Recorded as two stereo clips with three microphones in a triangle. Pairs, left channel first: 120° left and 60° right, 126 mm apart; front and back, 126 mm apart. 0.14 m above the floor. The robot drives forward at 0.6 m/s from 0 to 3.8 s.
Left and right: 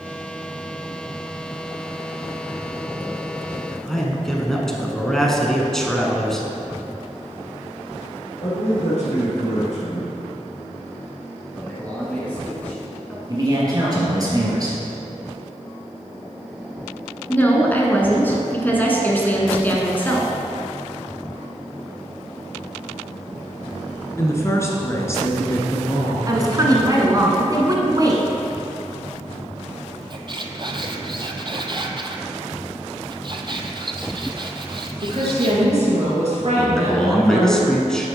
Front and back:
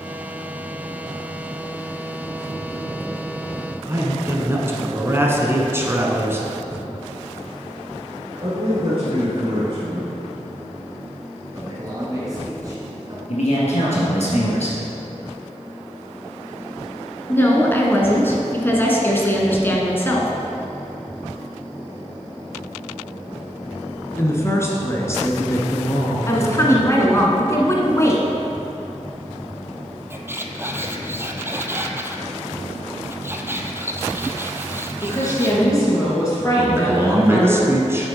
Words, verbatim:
I have given up to the voracity of travelers. I believe that's the correction. Michael made a speech. He began counting on his fingers. No, I wasn't, because I scarcely understand myself. In the first place, they would make them all. I was coming right along, but they wouldn't wait. Because the Anissimo was frightened. Go on, made a speech.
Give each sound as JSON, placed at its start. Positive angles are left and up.
{"t": 3.9, "sound": "a man speaking", "azimuth_deg": -160, "distance_m": 1.1}
{"t": 8.4, "sound": "a man speaking", "azimuth_deg": 140, "distance_m": 2.5}
{"t": 11.5, "sound": "a man speaking", "azimuth_deg": -175, "distance_m": 1.5}
{"t": 13.3, "sound": "a man speaking", "azimuth_deg": -5, "distance_m": 3.0}
{"t": 17.3, "sound": "a woman speaking", "azimuth_deg": 55, "distance_m": 1.3}
{"t": 24.2, "sound": "a woman speaking", "azimuth_deg": 60, "distance_m": 1.5}
{"t": 26.3, "sound": "a woman speaking", "azimuth_deg": -40, "distance_m": 1.4}
{"t": 30.1, "sound": "a squeak", "azimuth_deg": -110, "distance_m": 0.7}
{"t": 35.0, "sound": "a woman speaking", "azimuth_deg": -60, "distance_m": 3.0}
{"t": 36.6, "sound": "a man speaking", "azimuth_deg": -165, "distance_m": 1.1}